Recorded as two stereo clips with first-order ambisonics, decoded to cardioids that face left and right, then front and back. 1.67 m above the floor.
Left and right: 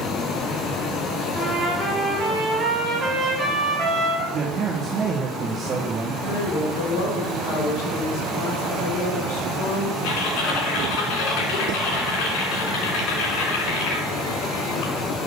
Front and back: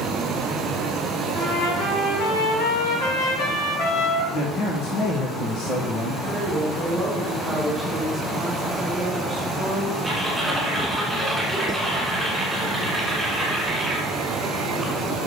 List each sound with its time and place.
1.4 s a trumpet: 15° right, 3 m
4.3 s a man speaking: 35° right, 1.7 m
6.2 s a woman speaking: 80° left, 4.5 m
10.0 s typing on a keyboard: 85° left, 3 m